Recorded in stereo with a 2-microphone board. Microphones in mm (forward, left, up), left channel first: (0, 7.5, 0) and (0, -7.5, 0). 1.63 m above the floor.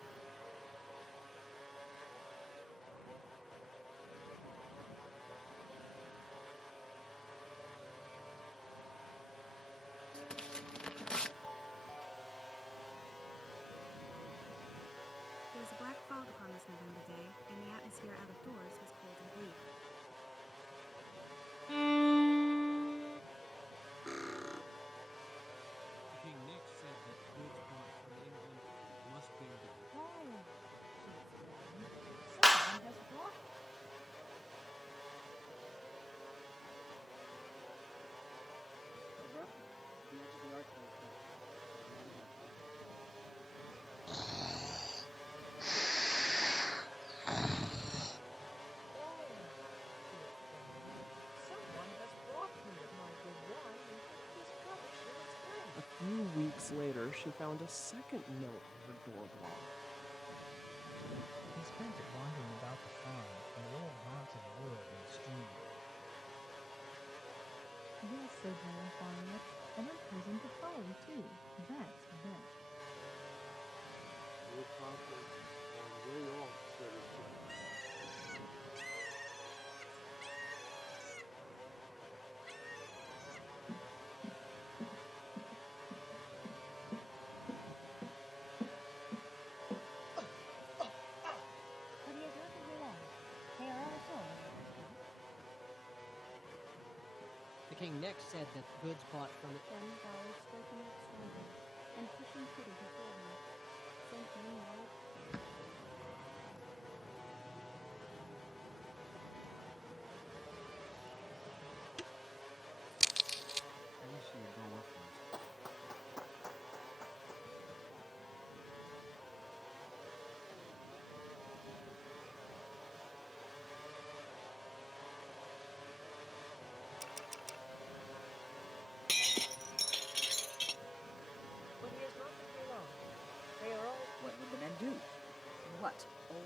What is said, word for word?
There is a black fog upon this November day, and the atmosphere out of doors is cold and bleak. King Nick said that goods brought from England must be done. Oh, someone has brought it. A few weeks later, she found a second note on her door block. He spent it wandering about the farm in the old haunted wood and stream. Yes, said Helen, fondly, and I'm present to follow, too. That's best. No conflict, and way off, said his brother. King next said that goods bought from it. Then bowed, striking out slowly, and pushing Kitty before him. Sent him out. I wish you would go up first. What would the men do? What?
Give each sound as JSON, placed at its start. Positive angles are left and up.
{"t": 10.1, "sound": "tearing paper", "side_deg": 90}
{"t": 11.4, "sound": "a doorbell", "side_deg": 50}
{"t": 15.5, "sound": "a woman speaking", "side_deg": -15}
{"t": 21.7, "sound": "a violin", "side_deg": -40}
{"t": 24.1, "sound": "cutlery clinking", "side_deg": 10}
{"t": 26.1, "sound": "a man speaking", "side_deg": -35}
{"t": 29.9, "sound": "a woman speaking", "side_deg": 60}
{"t": 32.4, "sound": "a clap", "side_deg": -55}
{"t": 39.2, "sound": "a man speaking", "side_deg": 80}
{"t": 44.1, "sound": "snoring", "side_deg": 30}
{"t": 48.9, "sound": "a woman speaking", "side_deg": 45}
{"t": 55.8, "sound": "a woman speaking", "side_deg": 15}
{"t": 61.5, "sound": "a man speaking", "side_deg": -65}
{"t": 68.0, "sound": "a woman speaking", "side_deg": 50}
{"t": 74.5, "sound": "a man speaking", "side_deg": 25}
{"t": 77.5, "sound": "a bird", "side_deg": 30}
{"t": 83.7, "sound": "footsteps", "side_deg": 20}
{"t": 90.2, "sound": "a shout", "side_deg": -80}
{"t": 92.1, "sound": "a woman speaking", "side_deg": 25}
{"t": 97.7, "sound": "a man speaking", "side_deg": 70}
{"t": 99.7, "sound": "a woman speaking", "side_deg": 25}
{"t": 105.2, "sound": "a bird", "side_deg": -55}
{"t": 112.0, "sound": "a crack", "side_deg": 45}
{"t": 114.0, "sound": "a man speaking", "side_deg": 5}
{"t": 115.3, "sound": "running footsteps", "side_deg": 40}
{"t": 127.0, "sound": "a camera shutter", "side_deg": 0}
{"t": 129.1, "sound": "breaking glass", "side_deg": 15}
{"t": 131.8, "sound": "a woman speaking", "side_deg": -50}
{"t": 134.2, "sound": "a man speaking", "side_deg": -10}